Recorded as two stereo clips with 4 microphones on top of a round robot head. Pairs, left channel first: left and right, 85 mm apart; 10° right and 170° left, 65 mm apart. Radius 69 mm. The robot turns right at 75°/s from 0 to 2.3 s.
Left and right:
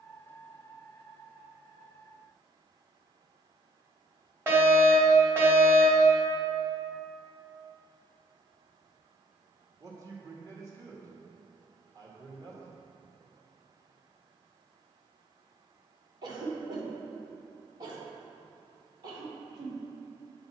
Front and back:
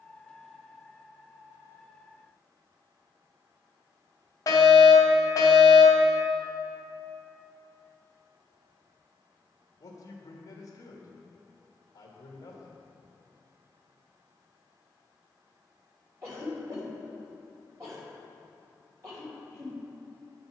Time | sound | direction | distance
4.5 | a fire alarm | 25° right | 2.5 m
9.8 | a man speaking | 35° right | 1.8 m
16.2 | a cough | 130° right | 3 m